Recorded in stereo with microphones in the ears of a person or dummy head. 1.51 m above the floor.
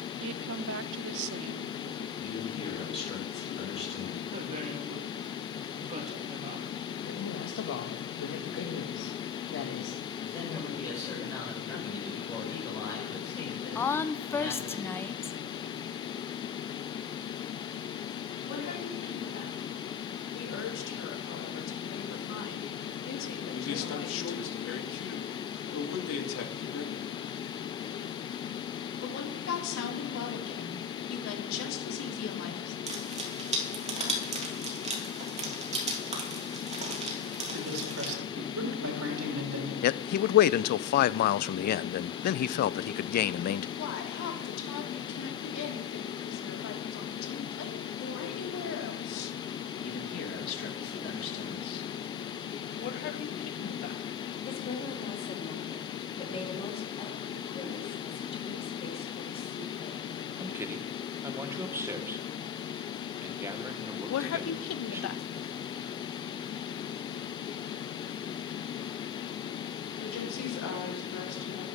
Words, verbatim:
he had come back to the city. Even here I was trying to understand. Last of all, we get the good news. That is, then there would be a certain amount of revenue before Eagle Eye could see that. On first night. What are you thinking about? He urged her, however, to pay her fine. They stopped short as very cute. Or would they attack the river? But when he got sounding well again, he went just as easy a life as this. Yet he would wait until five miles from the end, and then he felt that he could gain a main. Why, half the time you can't get anything because your life is on the team or anywhere else. Even here I was struggling with understands. What are you thinking about? His brother-in-law said nothing, but made a most eloquent grimace as he turned his face towards the sea. I'm kidding. I want you upstairs. And gathering the work. What are you thinking about? Eyes rested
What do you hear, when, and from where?
0.2 s a woman speaking: 70° right (ahead or behind), 0.6 m
2.2 s a man speaking: 35° left (ahead or behind), 6 m
4.3 s a woman speaking: 35° right (ahead or behind), 3 m
7.0 s a man speaking: 75° left (ahead or behind), 1.7 m
10.2 s a man speaking: 20° left (ahead or behind), 7.5 m
13.8 s a woman speaking: 10° left (ahead or behind), 0.6 m
18.4 s a woman speaking: 55° left (ahead or behind), 5 m
20.3 s a woman speaking: 65° left (ahead or behind), 3 m
23.5 s a man speaking: 75° left (ahead or behind), 2.5 m
29.0 s a woman speaking: 80° left, 3.5 m
32.9 s frying: 35° right (ahead or behind), 2.5 m
37.5 s a man speaking: 80° right, 3 m
39.8 s a man speaking: 55° left (ahead or behind), 0.5 m
43.8 s a woman speaking: 75° left (ahead or behind), 2.5 m
49.8 s a man speaking: 50° left (ahead or behind), 3 m
52.8 s a woman speaking: 50° left (ahead or behind), 1.8 m
54.5 s a woman speaking: 30° left (ahead or behind), 3 m
60.4 s a man speaking: 15° right (ahead or behind), 1.4 m
64.1 s a woman speaking: 85° left, 0.7 m
70.0 s a woman speaking: 65° left (ahead or behind), 7 m